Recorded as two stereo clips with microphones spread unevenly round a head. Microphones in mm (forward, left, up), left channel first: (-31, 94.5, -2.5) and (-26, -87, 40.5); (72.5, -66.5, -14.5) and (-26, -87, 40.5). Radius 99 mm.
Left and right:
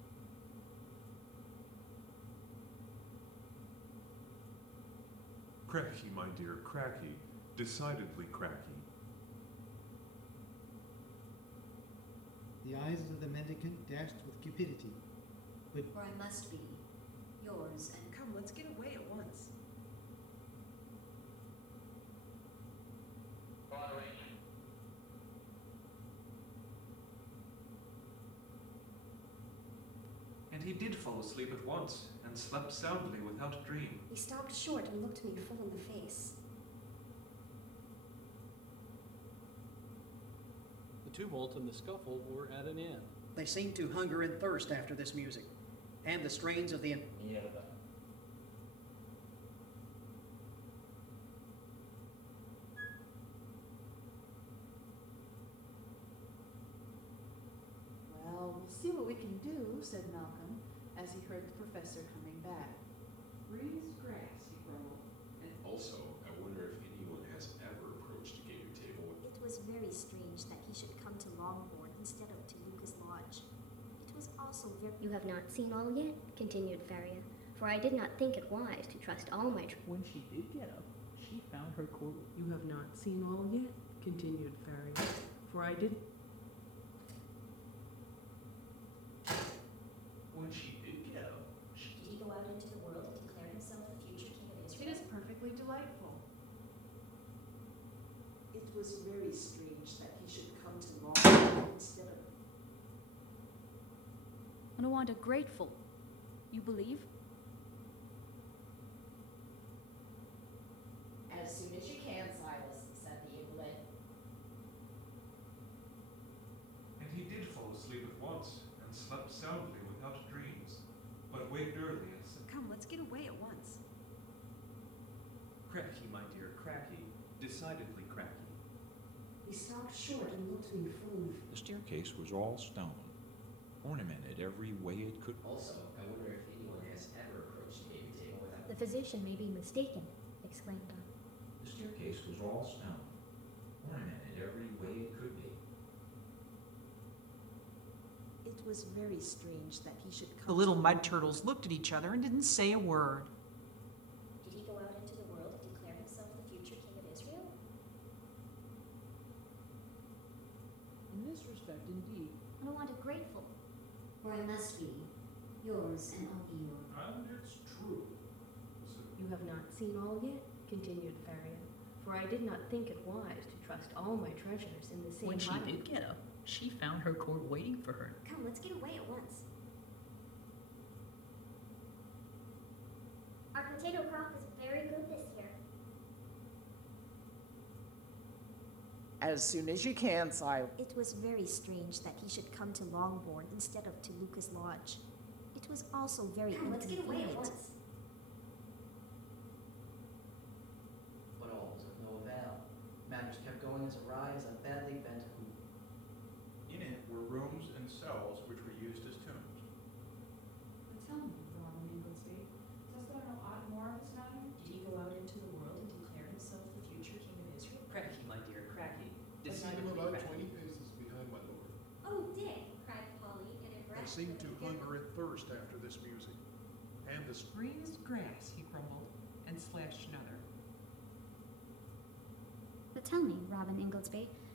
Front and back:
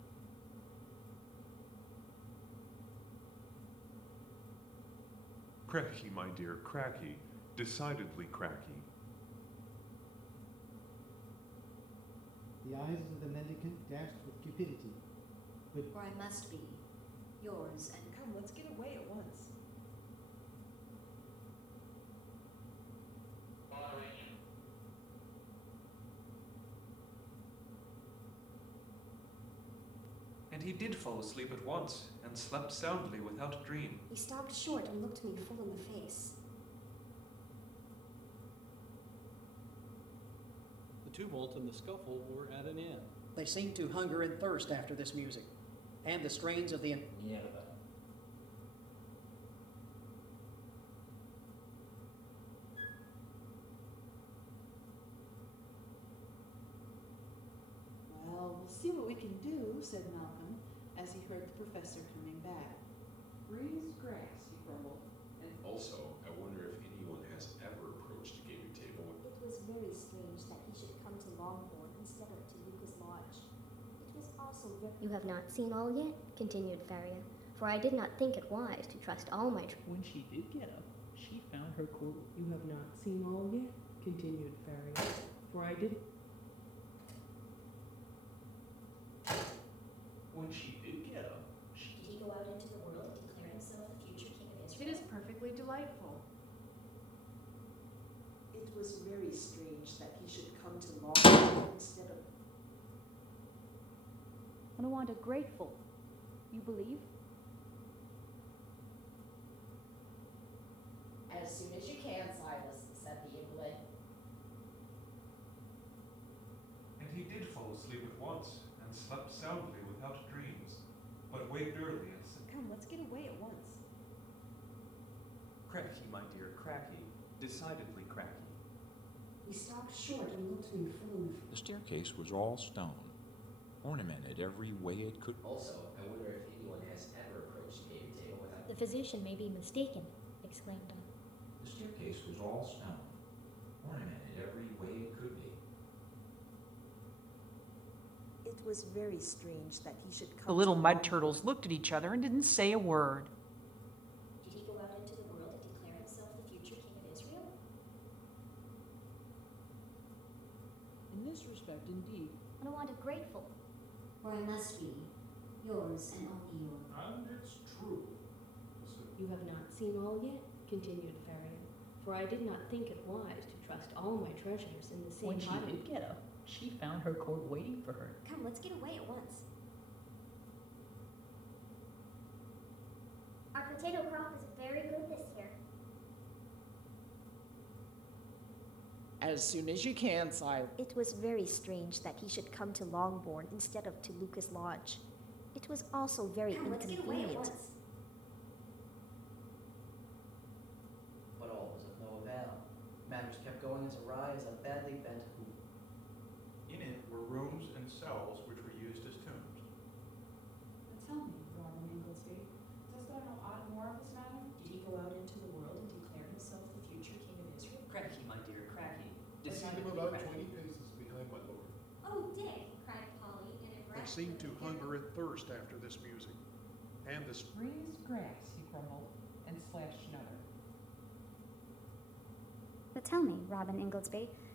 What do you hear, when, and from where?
5.7 s a man speaking: 70° right, 1.7 m
12.6 s a man speaking: 120° left, 1.1 m
15.9 s a woman speaking: 95° right, 4 m
18.1 s a woman speaking: 50° left, 1.8 m
23.7 s a man speaking: 10° left, 2.5 m
30.5 s a man speaking: 80° right, 3.5 m
34.1 s a woman speaking: 120° right, 3 m
41.0 s a man speaking: 150° right, 1.1 m
43.4 s a man speaking: 125° right, 1.5 m
47.1 s a man speaking: 35° right, 2.5 m
52.8 s a flute: 10° left, 1.1 m
58.1 s a woman speaking: 10° right, 3 m
63.5 s a woman speaking: 40° right, 3.5 m
65.6 s a man speaking: 75° right, 6.5 m
69.2 s a woman speaking: 85° left, 2.0 m
75.0 s a woman speaking: 125° right, 1.4 m
79.9 s a man speaking: 5° left, 0.7 m
82.4 s a woman speaking: 60° left, 0.8 m
85.0 s a door slam: 55° right, 7 m
90.3 s a man speaking: 95° right, 7 m
92.0 s a woman speaking: 15° right, 5 m
94.8 s a woman speaking: 70° right, 3.5 m
98.5 s a woman speaking: 70° right, 4.5 m
101.2 s a door slam: 40° right, 0.9 m
104.8 s a woman speaking: 120° left, 0.6 m
111.3 s a woman speaking: 35° right, 6 m
117.0 s a man speaking: 60° right, 9.5 m
122.5 s a woman speaking: 65° left, 1.2 m
125.7 s a man speaking: 45° right, 2.5 m
129.4 s a woman speaking: 125° right, 7 m
131.5 s a man speaking: 25° right, 0.7 m
135.4 s a man speaking: 100° right, 5 m
138.7 s a woman speaking: 15° right, 1.4 m
141.6 s a man speaking: 120° right, 5.5 m
148.4 s a woman speaking: 55° right, 1.3 m
150.5 s a woman speaking: 85° right, 0.8 m
154.4 s a woman speaking: 20° right, 5 m
161.1 s a woman speaking: 35° right, 0.7 m
162.6 s a woman speaking: 95° right, 2.5 m
164.2 s a woman speaking: 125° right, 4.5 m
166.9 s a man speaking: 120° right, 7 m
169.2 s a woman speaking: 5° right, 2.5 m
175.2 s a man speaking: 110° left, 1.0 m
178.2 s a woman speaking: 125° right, 2.5 m
183.5 s a woman speaking: 105° right, 5.5 m
189.2 s a woman speaking: 160° right, 0.7 m
190.8 s a woman speaking: 70° right, 0.7 m
196.5 s a woman speaking: 60° right, 6.5 m
201.4 s a man speaking: 100° right, 7 m
206.7 s a man speaking: 65° right, 6.5 m
210.9 s a woman speaking: 100° right, 7 m
214.6 s a woman speaking: 110° right, 9 m
217.9 s a man speaking: 25° right, 5 m
219.5 s a man speaking: 65° right, 6.5 m
222.0 s a woman speaking: 40° right, 5.5 m
223.9 s a man speaking: 70° right, 2 m
227.5 s a woman speaking: 80° left, 2 m
232.9 s a woman speaking: 65° right, 1.0 m